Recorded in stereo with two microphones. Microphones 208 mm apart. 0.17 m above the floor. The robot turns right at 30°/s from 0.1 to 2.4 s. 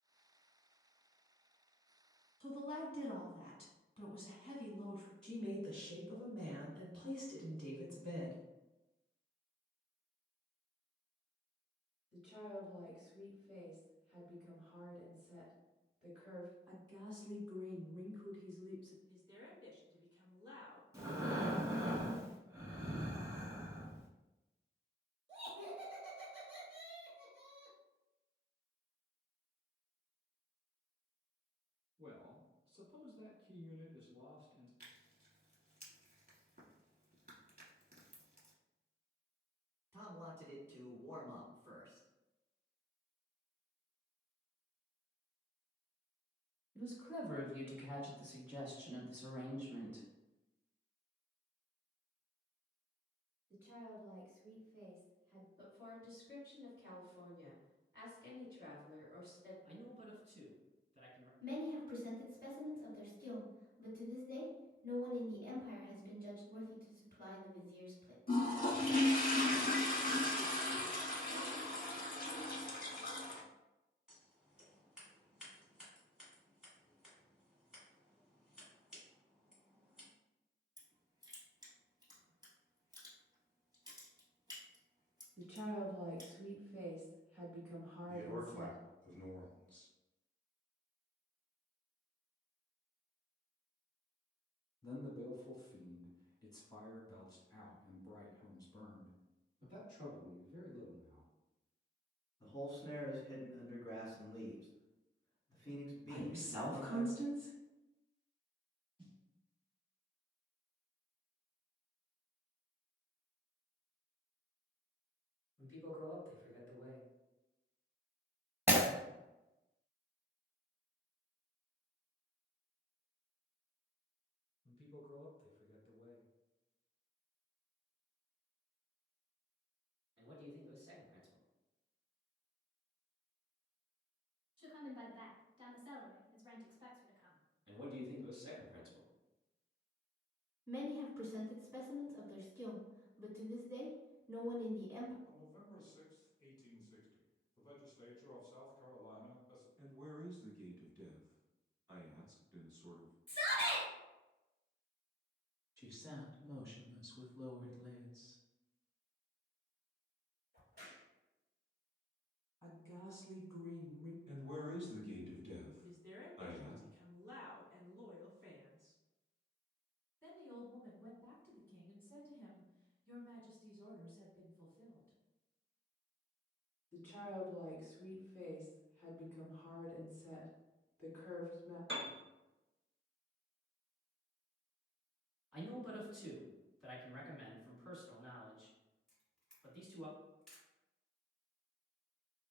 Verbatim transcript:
So the lad did all that, but it was a heavy load for She made the shape of a man and placed it in David's bed. The childlike sweet face had become hard and set. The curved, a ghastly grin wrinkled his lips. It is their ambition to become loud. Well, suppose that key unit is lost and... Tom wanted it to warm up first. It was clever of you to catch at the suggestion of this arrangement. The childlike sweet face had... But for a description of California, ask any traveler or study. I know but of two that I can... Many have presented specimens of their skill, but to this day, no one in the empire has been judged worthy to supply the vizier's place. The childlike sweet face had become hard and set. Your flower of New Orleans. Then the baleful fiend, its fire belched out and bright homes burned. But that troubled me very little now. The whole snare is hidden under grass and leaves. The phoenix beams... By yourself, Constance? When people grow up, they forget the way. When people grow up, they forget the way. And what do you think of the second principle? She'll come in by the back, down the cellarway, as Rank expects her to come. And what do you think of the second principle? Many have presented specimens of their skill, but to this day, no one in the empire... On November sixth, eighteen sixty, the legislature of South Carolina has... And where is the gate of death? I asked in a sort of... Stop it! She sat motionless with lowered lids. A ghastly grin ring... And where is the gate of death? It is their ambition to become loud and loyal fans. Then the old woman went back to the king and said to him, "Your Majesty's orders have been fulfilled." The childlike sweet face had become hard and set. The curved mouth... I know but of two that I can recommend from personal knowledge. But these two up...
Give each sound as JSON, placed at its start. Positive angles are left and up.
{"t": 2.4, "sound": "a woman speaking", "side_deg": 30, "distance_m": 1.2}
{"t": 5.2, "sound": "a woman speaking", "side_deg": 5, "distance_m": 1.5}
{"t": 12.1, "sound": "a woman speaking", "side_deg": 0, "distance_m": 1.8}
{"t": 16.7, "sound": "a woman speaking", "side_deg": -20, "distance_m": 1.3}
{"t": 19.0, "sound": "a woman speaking", "side_deg": -20, "distance_m": 1.2}
{"t": 20.9, "sound": "breathing", "side_deg": -15, "distance_m": 0.6}
{"t": 25.3, "sound": "laughter", "side_deg": -30, "distance_m": 1.5}
{"t": 32.0, "sound": "a man speaking", "side_deg": -30, "distance_m": 1.1}
{"t": 34.8, "sound": "tearing paper", "side_deg": -50, "distance_m": 0.8}
{"t": 39.9, "sound": "a man speaking", "side_deg": -10, "distance_m": 1.7}
{"t": 46.8, "sound": "a woman speaking", "side_deg": -10, "distance_m": 1.0}
{"t": 53.5, "sound": "a woman speaking", "side_deg": -10, "distance_m": 1.6}
{"t": 55.6, "sound": "a woman speaking", "side_deg": -20, "distance_m": 1.9}
{"t": 59.6, "sound": "a man speaking", "side_deg": -35, "distance_m": 1.8}
{"t": 61.4, "sound": "a woman speaking", "side_deg": -25, "distance_m": 1.8}
{"t": 68.3, "sound": "a toilet flushing", "side_deg": 45, "distance_m": 0.5}
{"t": 74.1, "sound": "scissors", "side_deg": -5, "distance_m": 1.7}
{"t": 80.8, "sound": "crushing", "side_deg": -20, "distance_m": 1.3}
{"t": 85.4, "sound": "a woman speaking", "side_deg": -10, "distance_m": 1.1}
{"t": 88.1, "sound": "a man speaking", "side_deg": 5, "distance_m": 1.5}
{"t": 94.8, "sound": "a man speaking", "side_deg": 20, "distance_m": 1.0}
{"t": 99.6, "sound": "a man speaking", "side_deg": -30, "distance_m": 1.4}
{"t": 102.4, "sound": "a man speaking", "side_deg": 20, "distance_m": 1.7}
{"t": 106.1, "sound": "a woman speaking", "side_deg": -10, "distance_m": 1.7}
{"t": 109.0, "sound": "a snare drum", "side_deg": -25, "distance_m": 0.6}
{"t": 115.6, "sound": "a man speaking", "side_deg": 10, "distance_m": 1.4}
{"t": 118.7, "sound": "breaking glass", "side_deg": -10, "distance_m": 0.6}
{"t": 124.7, "sound": "a man speaking", "side_deg": 35, "distance_m": 1.2}
{"t": 130.2, "sound": "a man speaking", "side_deg": -30, "distance_m": 1.5}
{"t": 134.6, "sound": "a woman speaking", "side_deg": -25, "distance_m": 1.1}
{"t": 137.7, "sound": "a man speaking", "side_deg": -30, "distance_m": 1.8}
{"t": 140.7, "sound": "a woman speaking", "side_deg": -15, "distance_m": 1.6}
{"t": 145.2, "sound": "a man speaking", "side_deg": 20, "distance_m": 1.5}
{"t": 149.8, "sound": "a man speaking", "side_deg": -20, "distance_m": 1.0}
{"t": 153.3, "sound": "a shout", "side_deg": -30, "distance_m": 1.9}
{"t": 155.8, "sound": "a woman speaking", "side_deg": -15, "distance_m": 1.3}
{"t": 160.5, "sound": "a crack", "side_deg": -45, "distance_m": 1.3}
{"t": 162.6, "sound": "a woman speaking", "side_deg": 15, "distance_m": 1.2}
{"t": 164.3, "sound": "a man speaking", "side_deg": -35, "distance_m": 1.5}
{"t": 165.8, "sound": "a woman speaking", "side_deg": -15, "distance_m": 1.5}
{"t": 170.2, "sound": "a woman speaking", "side_deg": 10, "distance_m": 1.0}
{"t": 176.9, "sound": "a woman speaking", "side_deg": 10, "distance_m": 1.7}
{"t": 181.9, "sound": "a piano", "side_deg": -65, "distance_m": 1.2}
{"t": 185.5, "sound": "a man speaking", "side_deg": 0, "distance_m": 1.4}
{"t": 189.1, "sound": "a camera shutter", "side_deg": 0, "distance_m": 1.7}